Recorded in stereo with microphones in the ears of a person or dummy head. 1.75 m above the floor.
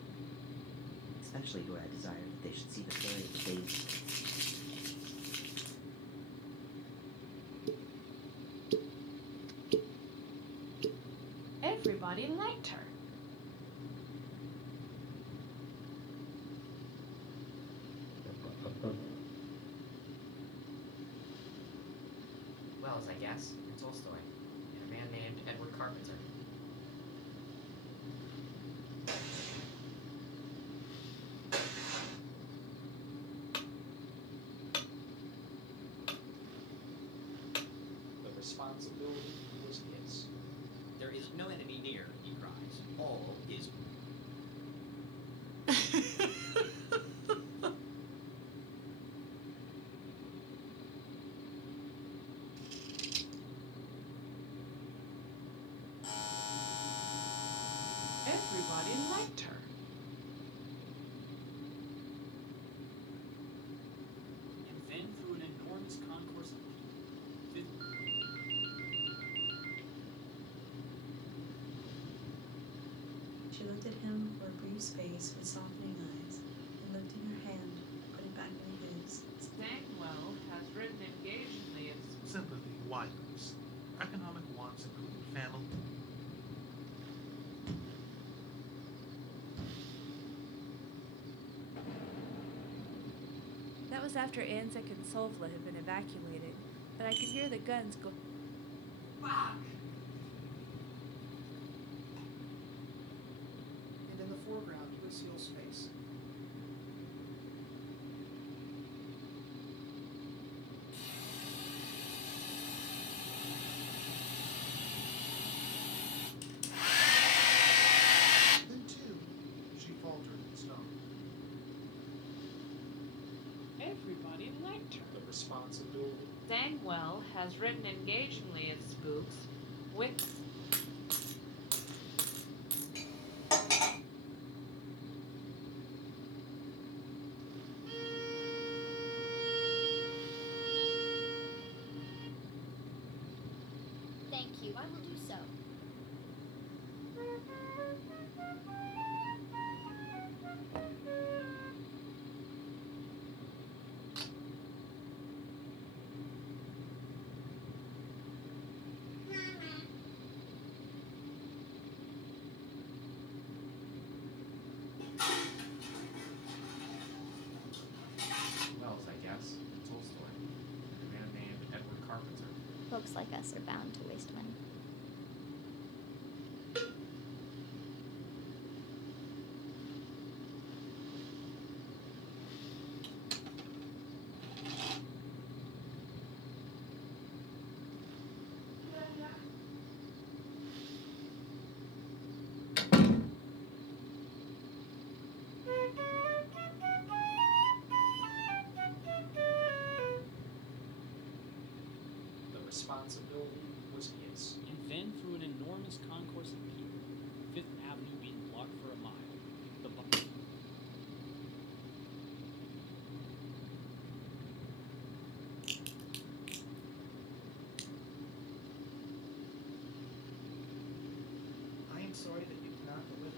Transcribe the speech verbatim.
especially who I desire that they should see the story of the days. Everybody liked her. Wells, I guess, and Tolstoy, and a man named Edward Carpenter. The responsibility was his. There is no enemy near, he cries. All is... Everybody liked her. And then through an enormous concourse of people, she looked at him for a brief space with softening eyes, and lifting her hand, put it back in his. Stangwell has written engagingly in sympathy widens. Economic wants including family. That was after Anzac and Sovla had been evacuated, but I could hear the guns go. Fuck! And in the foreground, Lucille's face. Then, too, she faltered and stopped. Everybody liked her. The responsibility. Stangwell has written engagingly in Spooks with... Thank you, I will do so. Wells, I guess, and Tolstoy, and a man named Edward Carpenter. Folks like us are bound to waste money. Responsibility was his. And then through an enormous concourse of people, Fifth Avenue being blocked for a mile, the bu I am sorry that you cannot deliver.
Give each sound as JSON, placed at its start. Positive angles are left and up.
{"t": 1.2, "sound": "a man speaking", "side_deg": 15, "distance_m": 0.9}
{"t": 2.9, "sound": "crumpling", "side_deg": 10, "distance_m": 2.0}
{"t": 7.7, "sound": "a pop", "side_deg": -60, "distance_m": 0.6}
{"t": 11.6, "sound": "a woman speaking", "side_deg": -20, "distance_m": 1.6}
{"t": 18.2, "sound": "laughter", "side_deg": 20, "distance_m": 0.9}
{"t": 22.8, "sound": "a man speaking", "side_deg": 70, "distance_m": 3.0}
{"t": 29.1, "sound": "a gunshot", "side_deg": -75, "distance_m": 3.5}
{"t": 33.5, "sound": "a clunk", "side_deg": 25, "distance_m": 1.7}
{"t": 38.2, "sound": "a man speaking", "side_deg": -45, "distance_m": 1.7}
{"t": 41.0, "sound": "a man speaking", "side_deg": 70, "distance_m": 1.4}
{"t": 43.9, "sound": "a squeak", "side_deg": -70, "distance_m": 2.0}
{"t": 45.7, "sound": "a giggle", "side_deg": -70, "distance_m": 1.0}
{"t": 52.6, "sound": "scissors", "side_deg": -70, "distance_m": 4.0}
{"t": 56.0, "sound": "a buzzer", "side_deg": 20, "distance_m": 0.9}
{"t": 58.2, "sound": "a woman speaking", "side_deg": -70, "distance_m": 1.8}
{"t": 64.7, "sound": "a man speaking", "side_deg": -80, "distance_m": 4.0}
{"t": 67.8, "sound": "a ringtone", "side_deg": -25, "distance_m": 1.6}
{"t": 73.5, "sound": "a woman speaking", "side_deg": -75, "distance_m": 3.0}
{"t": 79.6, "sound": "a woman speaking", "side_deg": -60, "distance_m": 1.7}
{"t": 82.2, "sound": "a man speaking", "side_deg": -5, "distance_m": 1.7}
{"t": 85.7, "sound": "a thud", "side_deg": -20, "distance_m": 1.4}
{"t": 91.8, "sound": "an explosion", "side_deg": 35, "distance_m": 1.2}
{"t": 93.9, "sound": "a woman speaking", "side_deg": -50, "distance_m": 0.7}
{"t": 97.1, "sound": "a chime", "side_deg": -45, "distance_m": 0.6}
{"t": 99.2, "sound": "a shout", "side_deg": 75, "distance_m": 2.5}
{"t": 104.1, "sound": "a woman speaking", "side_deg": -65, "distance_m": 1.5}
{"t": 110.9, "sound": "a hiss", "side_deg": 45, "distance_m": 2.5}
{"t": 116.4, "sound": "a hair dryer", "side_deg": 45, "distance_m": 0.7}
{"t": 118.7, "sound": "a man speaking", "side_deg": -75, "distance_m": 2.5}
{"t": 123.8, "sound": "a woman speaking", "side_deg": 40, "distance_m": 1.7}
{"t": 125.1, "sound": "a man speaking", "side_deg": -75, "distance_m": 3.5}
{"t": 126.5, "sound": "a woman speaking", "side_deg": 35, "distance_m": 1.2}
{"t": 130.2, "sound": "a dropped coin", "side_deg": -25, "distance_m": 1.1}
{"t": 132.9, "sound": "cutlery clinking", "side_deg": 20, "distance_m": 2.5}
{"t": 137.9, "sound": "a violin", "side_deg": -70, "distance_m": 4.5}
{"t": 144.3, "sound": "a woman speaking", "side_deg": 20, "distance_m": 1.3}
{"t": 147.2, "sound": "a flute", "side_deg": -10, "distance_m": 0.7}
{"t": 150.7, "sound": "knocking", "side_deg": -40, "distance_m": 0.5}
{"t": 154.2, "sound": "a camera shutter", "side_deg": -20, "distance_m": 2.5}
{"t": 159.2, "sound": "a child speaking", "side_deg": 25, "distance_m": 3.0}
{"t": 165.0, "sound": "dishes clattering", "side_deg": 70, "distance_m": 3.0}
{"t": 168.8, "sound": "a man speaking", "side_deg": -70, "distance_m": 3.5}
{"t": 172.9, "sound": "a woman speaking", "side_deg": 30, "distance_m": 0.7}
{"t": 176.8, "sound": "a cowbell", "side_deg": -5, "distance_m": 2.5}
{"t": 183.0, "sound": "crushing", "side_deg": -45, "distance_m": 2.5}
{"t": 188.8, "sound": "a child speaking", "side_deg": -50, "distance_m": 3.5}
{"t": 192.8, "sound": "a door slam", "side_deg": 50, "distance_m": 1.2}
{"t": 195.7, "sound": "a flute", "side_deg": -35, "distance_m": 0.8}
{"t": 202.5, "sound": "a man speaking", "side_deg": -75, "distance_m": 3.5}
{"t": 204.7, "sound": "a man speaking", "side_deg": 35, "distance_m": 0.6}
{"t": 210.1, "sound": "breaking glass", "side_deg": -70, "distance_m": 2.5}
{"t": 215.6, "sound": "a crack", "side_deg": -5, "distance_m": 0.8}
{"t": 221.9, "sound": "a man speaking", "side_deg": 55, "distance_m": 2.0}